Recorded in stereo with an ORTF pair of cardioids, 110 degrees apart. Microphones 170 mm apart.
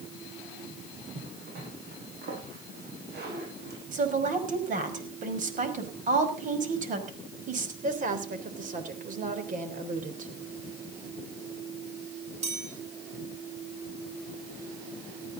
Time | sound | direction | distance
1.1 | a zipper | 65° right | 10 m
3.9 | a woman speaking | 45° right | 5.5 m
7.8 | a woman speaking | 50° right | 3.5 m
12.4 | a chime | 35° right | 9 m